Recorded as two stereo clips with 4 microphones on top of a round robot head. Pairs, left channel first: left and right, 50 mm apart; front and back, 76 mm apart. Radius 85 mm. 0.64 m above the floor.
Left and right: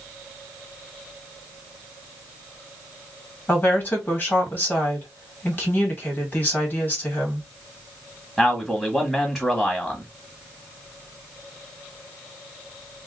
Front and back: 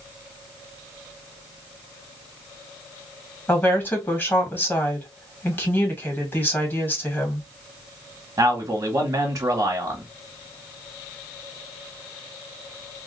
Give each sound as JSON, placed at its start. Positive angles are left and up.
{"t": 3.5, "sound": "a woman speaking", "azimuth_deg": 55, "distance_m": 1.6}
{"t": 8.4, "sound": "a man speaking", "azimuth_deg": 175, "distance_m": 1.2}